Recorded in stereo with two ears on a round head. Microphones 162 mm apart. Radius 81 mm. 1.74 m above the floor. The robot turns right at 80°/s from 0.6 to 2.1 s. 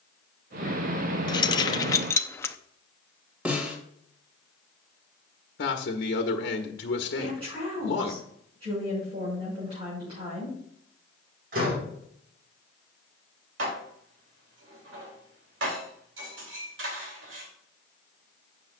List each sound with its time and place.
1.3 s keys jangling: 25° left (ahead or behind), 0.6 m; by 2.5 s 15° left (ahead or behind), 0.6 m
3.5 s a snare drum: 10° right (ahead or behind), 2.5 m
5.6 s a man speaking: 60° left (ahead or behind), 1.2 m
7.1 s a woman speaking: 30° right (ahead or behind), 6 m
11.5 s a door slam: 55° right (ahead or behind), 4.5 m
13.6 s dishes clattering: 75° right (ahead or behind), 2.5 m